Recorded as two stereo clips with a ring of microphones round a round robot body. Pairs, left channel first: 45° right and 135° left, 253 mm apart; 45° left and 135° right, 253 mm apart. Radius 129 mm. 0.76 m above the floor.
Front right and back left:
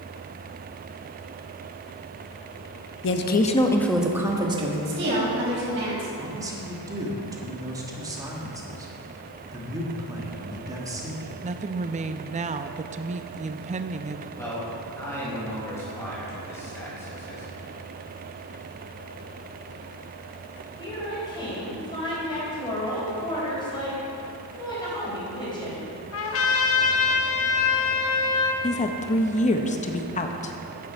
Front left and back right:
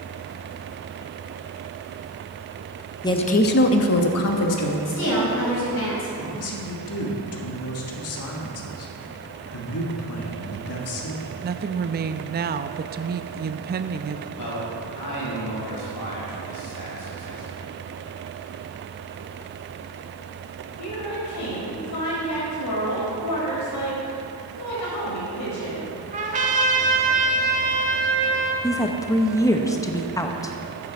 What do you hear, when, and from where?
3.0 s a woman speaking: 25° right, 1.0 m; by 4.8 s 65° left, 1.8 m
4.8 s a woman speaking: 85° left, 4.5 m
6.2 s a man speaking: 60° left, 1.6 m
11.4 s a woman speaking: 170° right, 0.5 m
14.4 s a man speaking: 35° left, 4.5 m
20.8 s a woman speaking: 30° left, 4.5 m
26.1 s a trumpet: 75° right, 1.3 m
28.6 s a woman speaking: 20° right, 0.8 m